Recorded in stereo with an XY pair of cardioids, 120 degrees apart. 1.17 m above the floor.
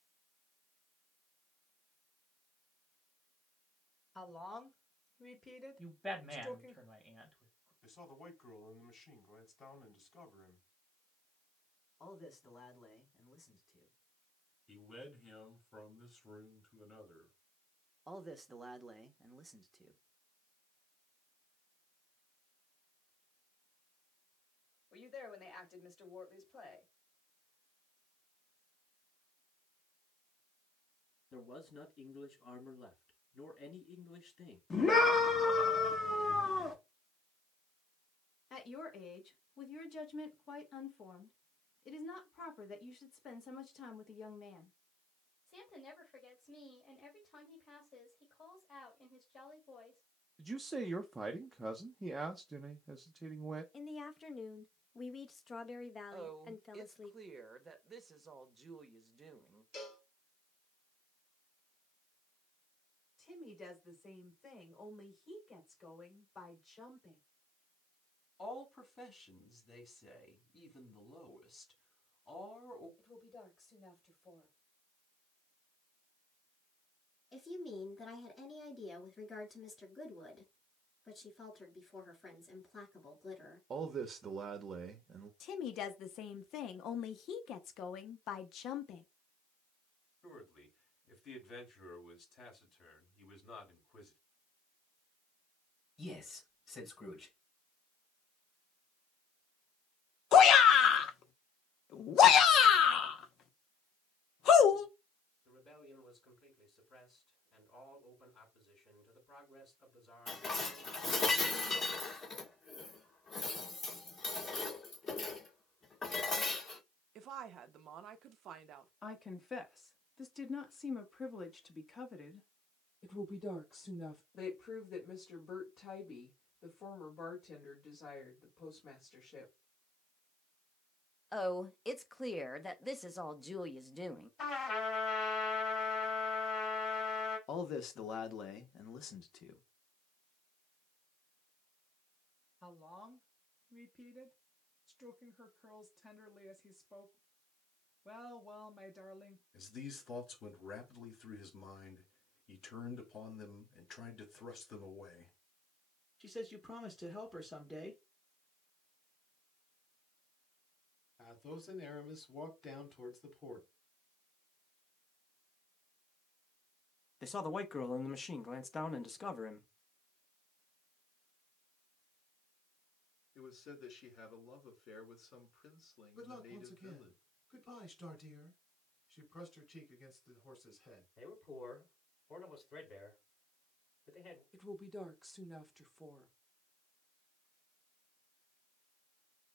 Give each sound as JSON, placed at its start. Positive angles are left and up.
{"t": 4.2, "sound": "a woman speaking", "azimuth_deg": 10, "distance_m": 1.3}
{"t": 5.8, "sound": "a man speaking", "azimuth_deg": -5, "distance_m": 1.2}
{"t": 7.8, "sound": "a man speaking", "azimuth_deg": 45, "distance_m": 3.0}
{"t": 12.0, "sound": "a man speaking", "azimuth_deg": 35, "distance_m": 2.5}
{"t": 14.7, "sound": "a man speaking", "azimuth_deg": 25, "distance_m": 3.0}
{"t": 18.1, "sound": "a man speaking", "azimuth_deg": -20, "distance_m": 0.8}
{"t": 24.9, "sound": "a woman speaking", "azimuth_deg": 45, "distance_m": 2.0}
{"t": 31.3, "sound": "a man speaking", "azimuth_deg": 55, "distance_m": 2.5}
{"t": 34.7, "sound": "a scream", "azimuth_deg": 25, "distance_m": 1.1}
{"t": 38.5, "sound": "a woman speaking", "azimuth_deg": 55, "distance_m": 1.2}
{"t": 45.5, "sound": "a woman speaking", "azimuth_deg": 45, "distance_m": 1.8}
{"t": 50.4, "sound": "a man speaking", "azimuth_deg": -15, "distance_m": 0.5}
{"t": 53.7, "sound": "a woman speaking", "azimuth_deg": 30, "distance_m": 0.7}
{"t": 56.1, "sound": "a woman speaking", "azimuth_deg": -30, "distance_m": 0.8}
{"t": 59.7, "sound": "a cowbell", "azimuth_deg": 55, "distance_m": 2.0}
{"t": 63.2, "sound": "a woman speaking", "azimuth_deg": 35, "distance_m": 3.0}
{"t": 68.4, "sound": "a woman speaking", "azimuth_deg": 25, "distance_m": 2.5}
{"t": 73.0, "sound": "a woman speaking", "azimuth_deg": 40, "distance_m": 3.5}
{"t": 77.3, "sound": "a woman speaking", "azimuth_deg": 20, "distance_m": 3.0}
{"t": 83.7, "sound": "a man speaking", "azimuth_deg": -40, "distance_m": 0.7}
{"t": 85.4, "sound": "a woman speaking", "azimuth_deg": 65, "distance_m": 0.6}
{"t": 90.2, "sound": "a man speaking", "azimuth_deg": 50, "distance_m": 2.5}
{"t": 96.0, "sound": "a man speaking", "azimuth_deg": 30, "distance_m": 3.5}
{"t": 100.3, "sound": "a shout", "azimuth_deg": 65, "distance_m": 0.7}
{"t": 105.5, "sound": "a man speaking", "azimuth_deg": 45, "distance_m": 3.5}
{"t": 110.3, "sound": "dishes clattering", "azimuth_deg": 35, "distance_m": 1.9}
{"t": 117.2, "sound": "a woman speaking", "azimuth_deg": -60, "distance_m": 0.6}
{"t": 119.0, "sound": "a woman speaking", "azimuth_deg": 25, "distance_m": 1.1}
{"t": 123.0, "sound": "a woman speaking", "azimuth_deg": 30, "distance_m": 3.0}
{"t": 124.3, "sound": "a woman speaking", "azimuth_deg": 50, "distance_m": 1.5}
{"t": 131.3, "sound": "a woman speaking", "azimuth_deg": 10, "distance_m": 0.6}
{"t": 134.4, "sound": "a trumpet", "azimuth_deg": 45, "distance_m": 3.0}
{"t": 137.5, "sound": "a man speaking", "azimuth_deg": 65, "distance_m": 0.8}
{"t": 142.6, "sound": "a woman speaking", "azimuth_deg": 10, "distance_m": 0.8}
{"t": 149.5, "sound": "a man speaking", "azimuth_deg": 50, "distance_m": 3.0}
{"t": 156.2, "sound": "a man speaking", "azimuth_deg": 5, "distance_m": 1.0}
{"t": 161.2, "sound": "a man speaking", "azimuth_deg": 30, "distance_m": 1.9}
{"t": 167.2, "sound": "a man speaking", "azimuth_deg": 30, "distance_m": 0.7}
{"t": 173.3, "sound": "a man speaking", "azimuth_deg": 60, "distance_m": 2.0}
{"t": 176.2, "sound": "a man speaking", "azimuth_deg": 25, "distance_m": 3.0}
{"t": 181.2, "sound": "a man speaking", "azimuth_deg": 50, "distance_m": 2.5}
{"t": 184.5, "sound": "a woman speaking", "azimuth_deg": 0, "distance_m": 0.9}